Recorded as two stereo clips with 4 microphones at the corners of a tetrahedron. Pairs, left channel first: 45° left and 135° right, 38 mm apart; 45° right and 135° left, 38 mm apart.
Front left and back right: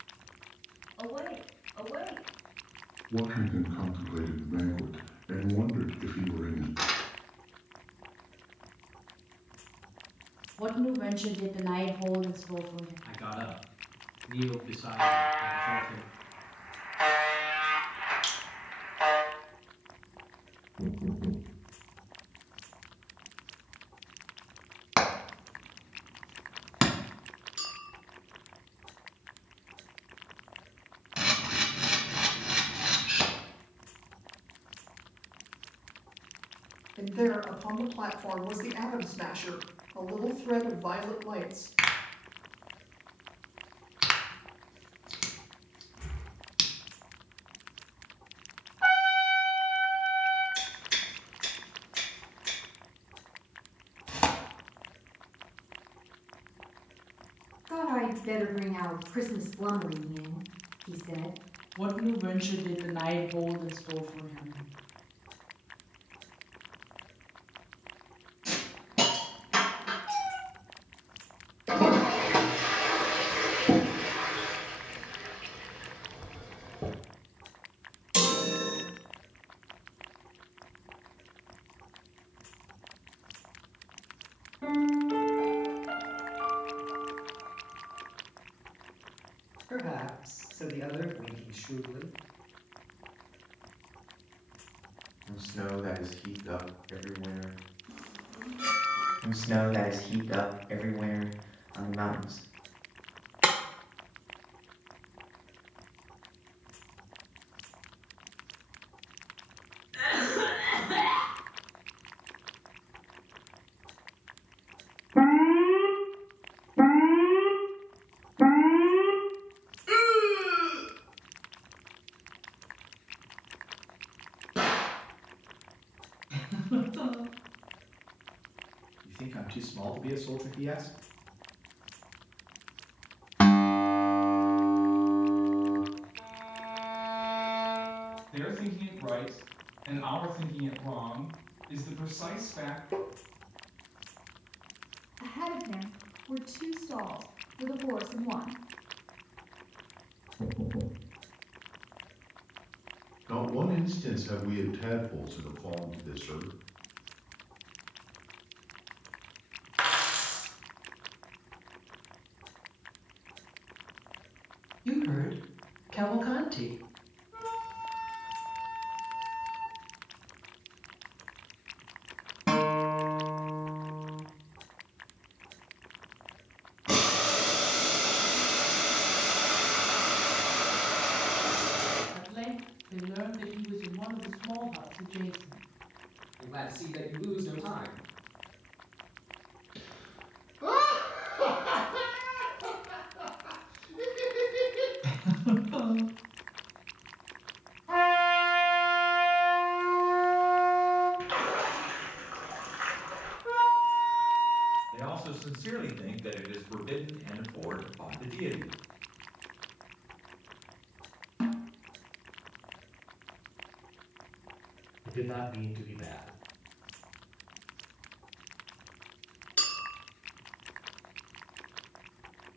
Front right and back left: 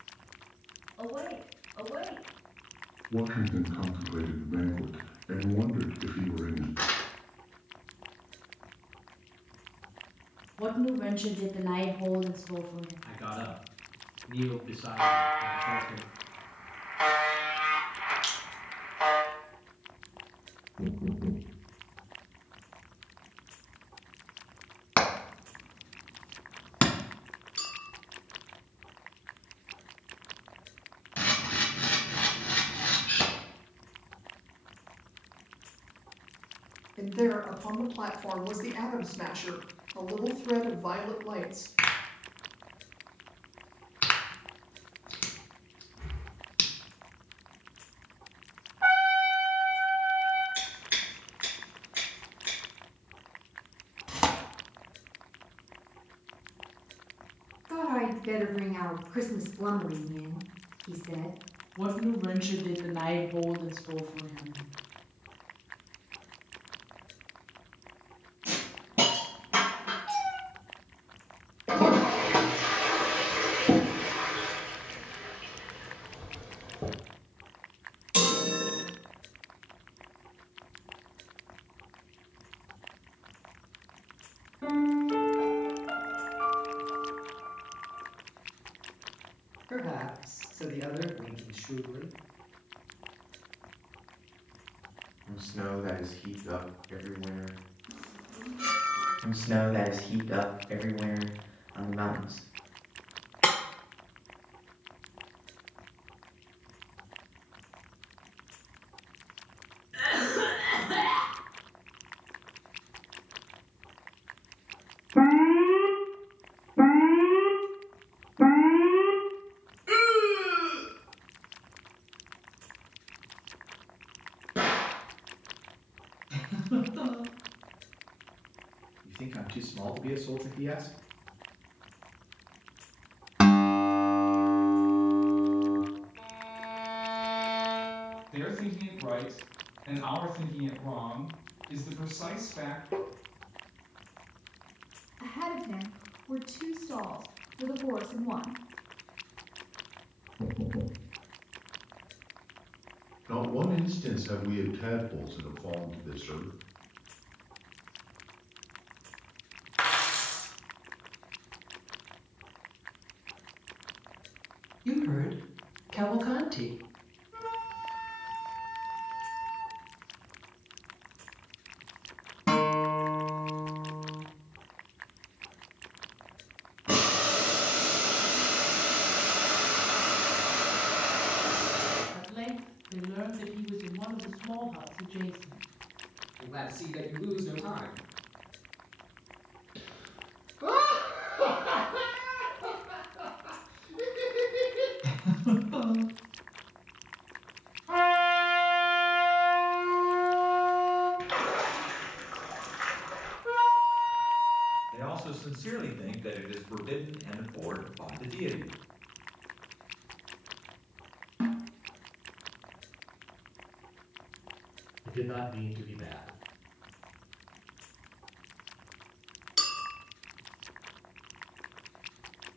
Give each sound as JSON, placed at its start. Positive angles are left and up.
{"t": 1.0, "sound": "a woman speaking", "azimuth_deg": 120, "distance_m": 1.7}
{"t": 3.1, "sound": "a man speaking", "azimuth_deg": 180, "distance_m": 1.6}
{"t": 6.8, "sound": "crumpling", "azimuth_deg": -50, "distance_m": 0.6}
{"t": 10.6, "sound": "a woman speaking", "azimuth_deg": -70, "distance_m": 1.2}
{"t": 13.0, "sound": "a man speaking", "azimuth_deg": 175, "distance_m": 1.6}
{"t": 15.0, "sound": "a buzzer", "azimuth_deg": 180, "distance_m": 0.7}
{"t": 18.2, "sound": "dripping", "azimuth_deg": -175, "distance_m": 1.0}
{"t": 20.8, "sound": "knocking", "azimuth_deg": -125, "distance_m": 0.9}
{"t": 25.0, "sound": "hammering", "azimuth_deg": -60, "distance_m": 1.2}
{"t": 27.6, "sound": "a clink", "azimuth_deg": -90, "distance_m": 0.8}
{"t": 31.2, "sound": "a camera shutter", "azimuth_deg": -65, "distance_m": 1.0}
{"t": 37.0, "sound": "a woman speaking", "azimuth_deg": -120, "distance_m": 1.1}
{"t": 41.8, "sound": "a pop", "azimuth_deg": -65, "distance_m": 0.6}
{"t": 46.0, "sound": "breathing", "azimuth_deg": 130, "distance_m": 1.6}
{"t": 48.8, "sound": "a trumpet", "azimuth_deg": 130, "distance_m": 1.0}
{"t": 50.5, "sound": "scissors", "azimuth_deg": 155, "distance_m": 2.0}
{"t": 54.1, "sound": "tearing paper", "azimuth_deg": 70, "distance_m": 0.5}
{"t": 57.7, "sound": "a woman speaking", "azimuth_deg": -165, "distance_m": 1.5}
{"t": 61.8, "sound": "a woman speaking", "azimuth_deg": 125, "distance_m": 1.0}
{"t": 68.5, "sound": "a hiss", "azimuth_deg": 140, "distance_m": 2.0}
{"t": 70.1, "sound": "a cat meowing", "azimuth_deg": -125, "distance_m": 1.3}
{"t": 71.7, "sound": "a toilet flushing", "azimuth_deg": 175, "distance_m": 1.7}
{"t": 78.1, "sound": "a chime", "azimuth_deg": 175, "distance_m": 0.9}
{"t": 84.6, "sound": "a piano", "azimuth_deg": -160, "distance_m": 1.7}
{"t": 89.7, "sound": "a man speaking", "azimuth_deg": 150, "distance_m": 1.4}
{"t": 95.3, "sound": "a man speaking", "azimuth_deg": 115, "distance_m": 1.3}
{"t": 97.9, "sound": "a chime", "azimuth_deg": -155, "distance_m": 2.0}
{"t": 99.2, "sound": "a man speaking", "azimuth_deg": 155, "distance_m": 1.9}
{"t": 103.4, "sound": "breaking glass", "azimuth_deg": -100, "distance_m": 0.9}
{"t": 109.9, "sound": "a cough", "azimuth_deg": -165, "distance_m": 2.0}
{"t": 115.2, "sound": "an alarm", "azimuth_deg": -135, "distance_m": 1.6}
{"t": 119.9, "sound": "a scream", "azimuth_deg": 145, "distance_m": 2.5}
{"t": 124.5, "sound": "a gunshot", "azimuth_deg": 165, "distance_m": 0.8}
{"t": 126.3, "sound": "a giggle", "azimuth_deg": -160, "distance_m": 2.0}
{"t": 129.0, "sound": "a man speaking", "azimuth_deg": 135, "distance_m": 2.0}
{"t": 133.4, "sound": "a guitar", "azimuth_deg": 80, "distance_m": 0.8}
{"t": 136.2, "sound": "a violin", "azimuth_deg": -130, "distance_m": 1.1}
{"t": 138.3, "sound": "a man speaking", "azimuth_deg": -130, "distance_m": 1.7}
{"t": 142.9, "sound": "tapping", "azimuth_deg": 180, "distance_m": 0.8}
{"t": 145.2, "sound": "a woman speaking", "azimuth_deg": -55, "distance_m": 1.5}
{"t": 150.4, "sound": "knocking", "azimuth_deg": -35, "distance_m": 1.1}
{"t": 153.3, "sound": "a man speaking", "azimuth_deg": 150, "distance_m": 2.0}
{"t": 159.8, "sound": "a dropped coin", "azimuth_deg": -85, "distance_m": 0.6}
{"t": 164.8, "sound": "a woman speaking", "azimuth_deg": 75, "distance_m": 1.2}
{"t": 167.3, "sound": "a flute", "azimuth_deg": -55, "distance_m": 1.5}
{"t": 172.5, "sound": "a guitar", "azimuth_deg": -80, "distance_m": 0.6}
{"t": 176.9, "sound": "boiling", "azimuth_deg": 145, "distance_m": 1.0}
{"t": 182.1, "sound": "a woman speaking", "azimuth_deg": -85, "distance_m": 1.4}
{"t": 186.4, "sound": "a man speaking", "azimuth_deg": -100, "distance_m": 2.0}
{"t": 189.8, "sound": "laughter", "azimuth_deg": 125, "distance_m": 2.0}
{"t": 195.0, "sound": "a giggle", "azimuth_deg": -55, "distance_m": 1.3}
{"t": 197.9, "sound": "a trumpet", "azimuth_deg": 125, "distance_m": 1.9}
{"t": 201.2, "sound": "a splash", "azimuth_deg": -125, "distance_m": 0.9}
{"t": 203.4, "sound": "a flute", "azimuth_deg": 90, "distance_m": 0.9}
{"t": 204.9, "sound": "a man speaking", "azimuth_deg": -140, "distance_m": 1.9}
{"t": 211.4, "sound": "a snare drum", "azimuth_deg": 160, "distance_m": 0.9}
{"t": 215.1, "sound": "a man speaking", "azimuth_deg": 30, "distance_m": 1.3}
{"t": 219.6, "sound": "a clink", "azimuth_deg": 55, "distance_m": 0.7}